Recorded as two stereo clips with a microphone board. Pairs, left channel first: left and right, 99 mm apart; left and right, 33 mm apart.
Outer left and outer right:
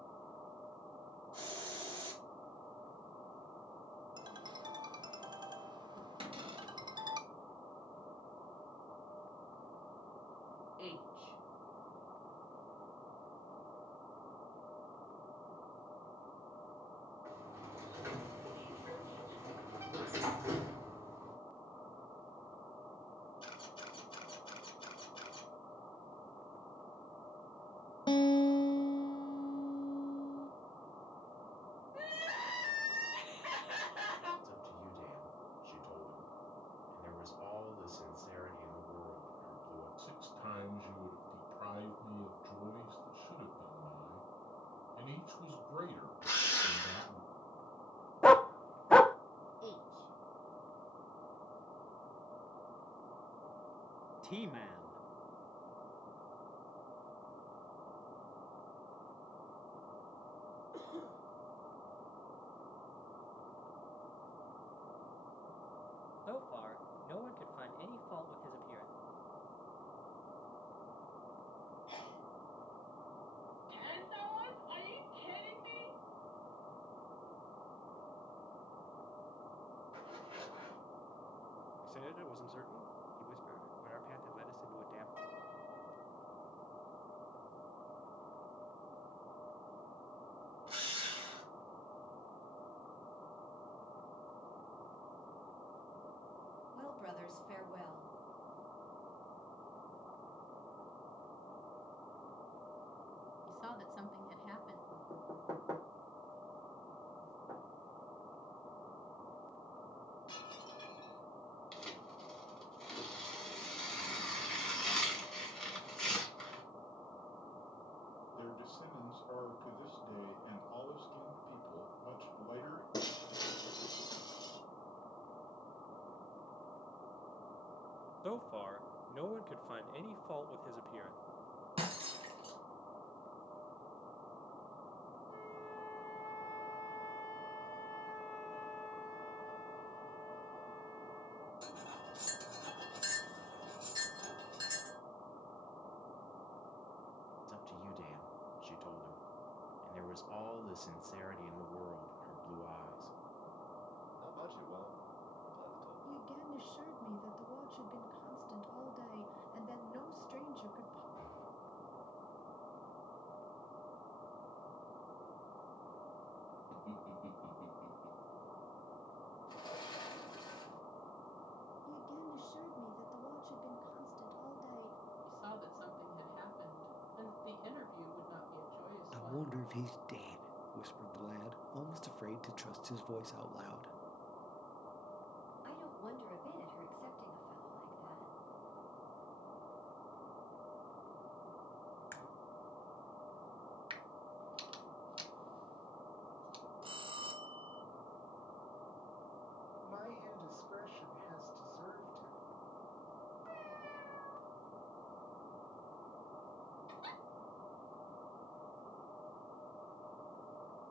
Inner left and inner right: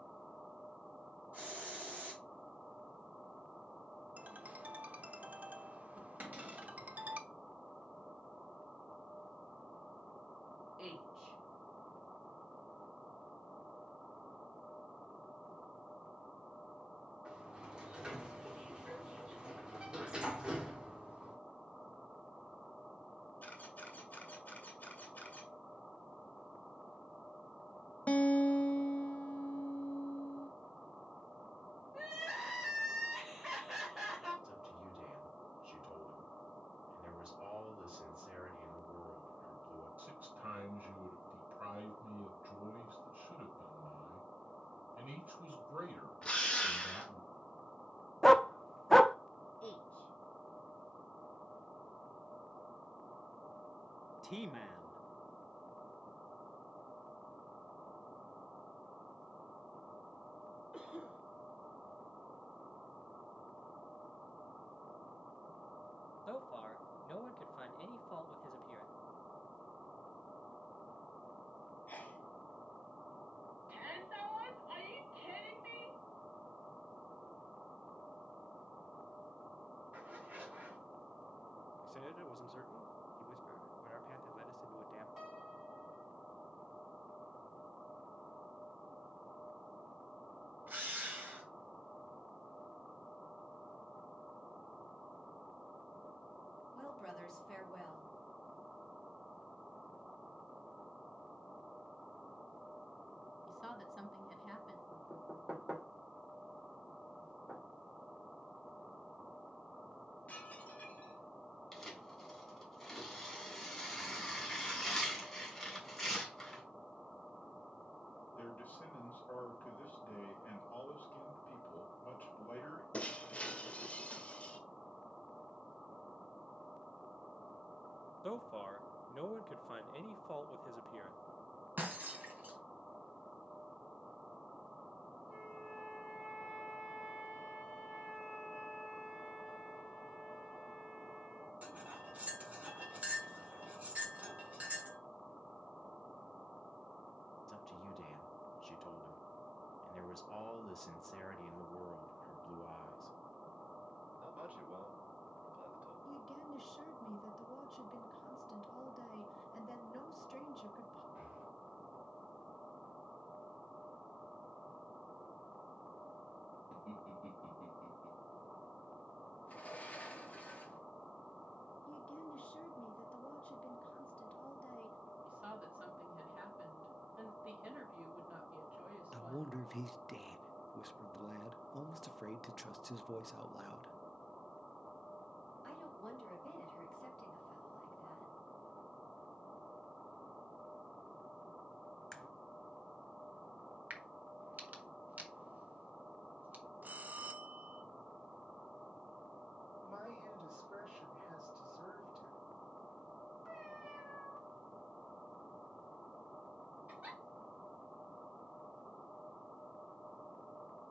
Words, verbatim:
Sincerity in the world in her blue eyes. Six times you would have deprived me of joys that should have been mine, and each was greater than that one. H. T-Man. So far, no one could find any fault with his appearance. Ten dollars? Are you kidding me? Excited, I wasn't certain, he whispered, when our path had led us into a damp... Well, brothers, farewell. He saw that something had happened. Their descendants are to this day an olive-skinned people, much lighter... So far, no one could find any fault with his appearance. It's up to you, Dan, she told him, and there was all the sincerity in the world in her blue eyes. How about you, Will? He again assured me that the watch had been constant all day, and that no stranger could... He again assured me that the watch had been constant all day. He saw that something had happened, and the interview would not be a joyous one. I wonder if he's dead, whispered the lad, almost afraid to trust his voice out loud. I don't wonder a bit at her accepting a fellow like that. My indiscretion has deserved him.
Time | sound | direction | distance
1.3 | a hiss | 55° right (ahead or behind) | 3.5 m
4.2 | a ringtone | 50° right (ahead or behind) | 0.8 m
6.2 | a cupboard door | 70° right (ahead or behind) | 2 m
10.8 | a woman speaking | 15° right (ahead or behind) | 3 m
17.2 | a sliding door | 30° right (ahead or behind) | 1.8 m
23.4 | a camera shutter | 60° left (ahead or behind) | 2 m
28.1 | a guitar | 55° left (ahead or behind) | 0.9 m
31.9 | crying | 15° right (ahead or behind) | 4.5 m
34.4 | a man speaking | 30° right (ahead or behind) | 3.5 m
40.0 | a man speaking | 60° right (ahead or behind) | 4 m
46.2 | a drill | 25° left (ahead or behind) | 2.0 m
48.2 | a dog barking | 10° left (ahead or behind) | 0.5 m
49.6 | a woman speaking | 35° left (ahead or behind) | 1.4 m
54.2 | a man speaking | 10° right (ahead or behind) | 0.6 m
60.7 | a cough | 35° right (ahead or behind) | 1.7 m
66.3 | a man speaking | 20° left (ahead or behind) | 0.7 m
71.9 | a sneeze | 70° left (ahead or behind) | 1.1 m
73.7 | a shout | 65° right (ahead or behind) | 3.5 m
79.9 | a zipper | 65° right (ahead or behind) | 2.5 m
81.8 | a man speaking | 5° left (ahead or behind) | 0.7 m
85.2 | a piano | 20° right (ahead or behind) | 4 m
90.7 | a drill | 70° right (ahead or behind) | 2.5 m
96.7 | a woman speaking | 5° left (ahead or behind) | 2 m
103.5 | a woman speaking | 5° right (ahead or behind) | 1.4 m
104.9 | knocking | 35° right (ahead or behind) | 3 m
110.3 | dishes clattering | 50° left (ahead or behind) | 1.5 m
111.7 | tearing paper | 5° left (ahead or behind) | 3 m
118.4 | a man speaking | 60° left (ahead or behind) | 1.8 m
122.9 | breaking glass | 45° left (ahead or behind) | 1.3 m
128.2 | a man speaking | centre (ahead or behind) | 0.6 m
131.8 | breaking glass | 75° right (ahead or behind) | 2.5 m
135.3 | a flute | 45° right (ahead or behind) | 3.5 m
141.6 | cutlery clinking | 50° right (ahead or behind) | 2.5 m
147.5 | a man speaking | 5° left (ahead or behind) | 1.2 m
154.2 | a man speaking | 50° right (ahead or behind) | 1.5 m
156.1 | a woman speaking | 5° right (ahead or behind) | 1.2 m
161.2 | breathing | 45° right (ahead or behind) | 3 m
166.7 | laughter | 20° right (ahead or behind) | 1.8 m
169.5 | a sliding door | 45° left (ahead or behind) | 1.5 m
171.9 | a woman speaking | 35° left (ahead or behind) | 1.3 m
175.2 | a woman speaking | 50° right (ahead or behind) | 2 m
179.1 | a man speaking | centre (ahead or behind) | 0.5 m
185.6 | a woman speaking | 15° left (ahead or behind) | 2.5 m
192.1 | a crack | 20° left (ahead or behind) | 1.0 m
193.9 | a crack | 65° right (ahead or behind) | 1.3 m
196.8 | a bell | 65° right (ahead or behind) | 0.6 m
199.8 | a woman speaking | 25° right (ahead or behind) | 4 m
203.4 | a cat meowing | centre (ahead or behind) | 3 m
206.9 | a giggle | 60° right (ahead or behind) | 2.5 m